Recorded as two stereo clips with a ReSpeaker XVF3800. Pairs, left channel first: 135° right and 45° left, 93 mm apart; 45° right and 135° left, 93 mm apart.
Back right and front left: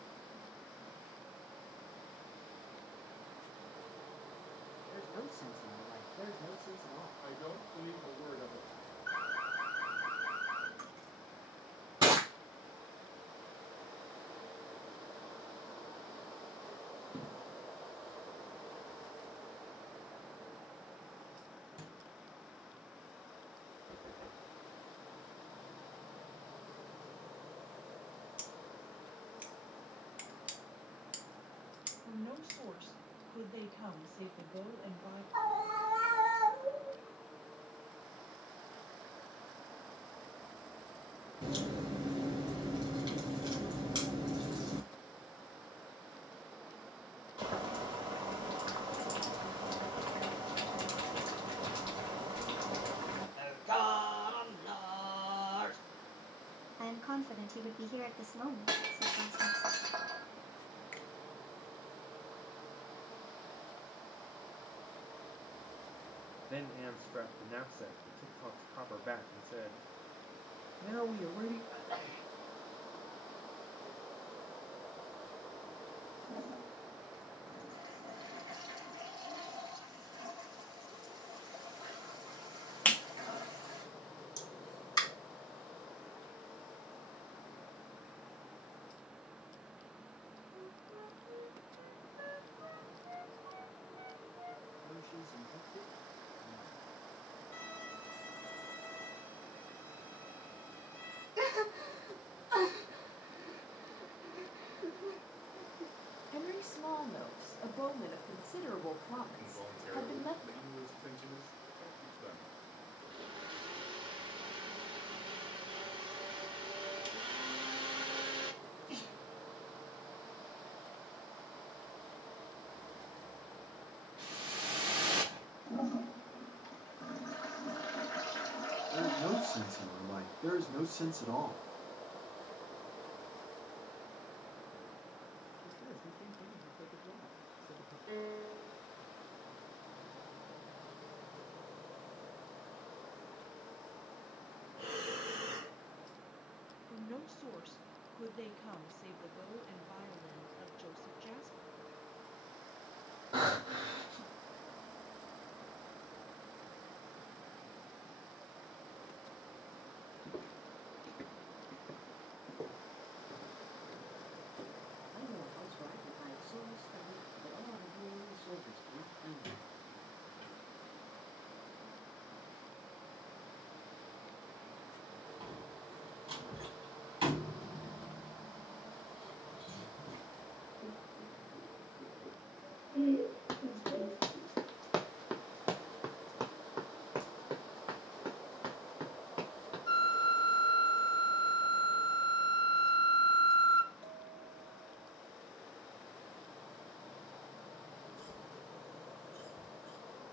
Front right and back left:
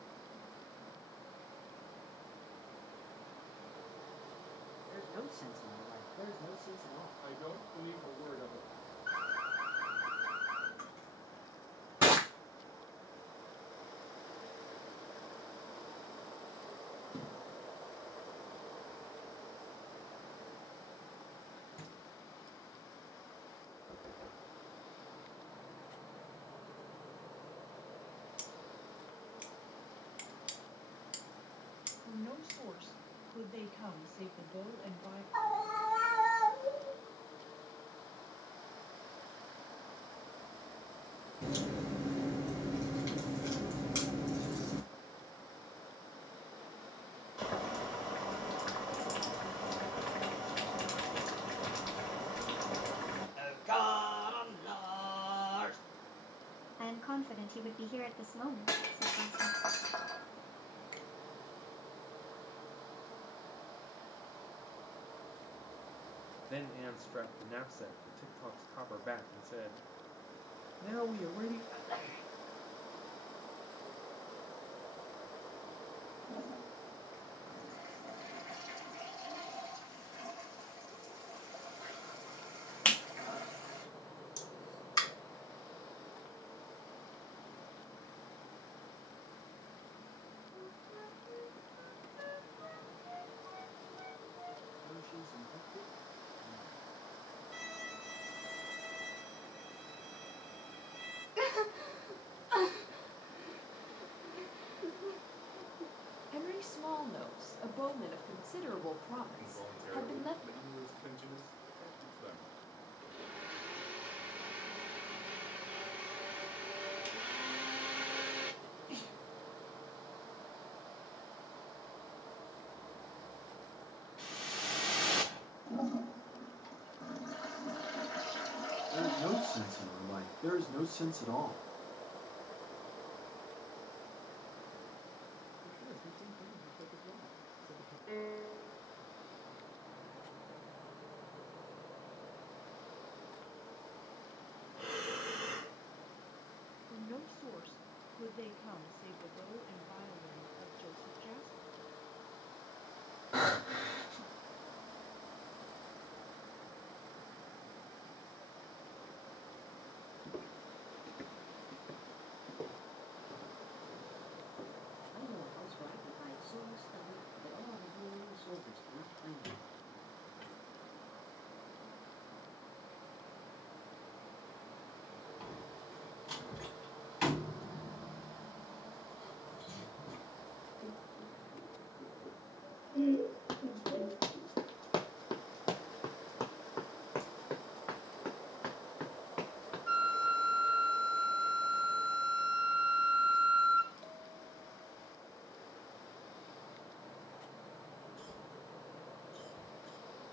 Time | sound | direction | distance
4.9 | a man speaking | 170° right | 0.9 m
7.2 | a woman speaking | 85° right | 1.4 m
9.1 | an alarm | straight behind | 0.9 m
10.8 | crushing | 70° left | 1.8 m
17.1 | an explosion | 90° left | 1.5 m
21.8 | a thud | 15° left | 1.7 m
23.9 | knocking | 45° left | 3 m
28.4 | scissors | 85° left | 0.8 m
32.0 | a woman speaking | 55° left | 2.5 m
35.3 | a scream | 40° left | 3 m
41.4 | a crack | 75° left | 2.5 m
47.4 | boiling | 45° left | 1.9 m
53.4 | singing | 50° left | 2.5 m
56.8 | a woman speaking | 15° left | 0.7 m
58.7 | breaking glass | 5° left | 0.5 m
60.9 | a finger snap | 70° right | 0.6 m
66.5 | a man speaking | 45° left | 0.6 m
71.7 | a sneeze | 20° left | 2 m
76.2 | a toilet flushing | 70° left | 2 m
82.8 | a clap | 95° right | 0.5 m
84.4 | a pop | 90° right | 0.9 m
90.5 | a flute | 60° left | 1.1 m
94.8 | a man speaking | 95° right | 1.7 m
97.5 | a violin | 140° right | 0.8 m
101.4 | a gasp | 60° left | 1.0 m
106.3 | a woman speaking | 120° right | 0.9 m
109.4 | a man speaking | 80° left | 1.1 m
113.0 | a blender | 65° left | 0.6 m
118.6 | a sneeze | 105° left | 1.0 m
124.2 | a whoosh | 40° left | 1.3 m
125.7 | a toilet flushing | 90° right | 1.3 m
128.9 | a man speaking | 25° left | 1.2 m
135.6 | a man speaking | straight behind | 0.7 m
138.1 | a piano | 75° left | 2 m
144.8 | breathing | 55° left | 2 m
146.9 | a woman speaking | 55° right | 0.5 m
153.3 | breathing | 40° left | 2.5 m
160.2 | footsteps | 110° right | 0.8 m
165.1 | a woman speaking | 20° left | 0.9 m
169.4 | a squeak | 40° left | 1.6 m
175.4 | a door slam | 45° left | 2.5 m
180.8 | laughter | 25° right | 1.3 m
183.5 | running footsteps | 80° right | 1.4 m
189.9 | a flute | 115° right | 0.6 m
194.0 | a bell | 45° left | 3.5 m
198.2 | a cough | 130° right | 0.7 m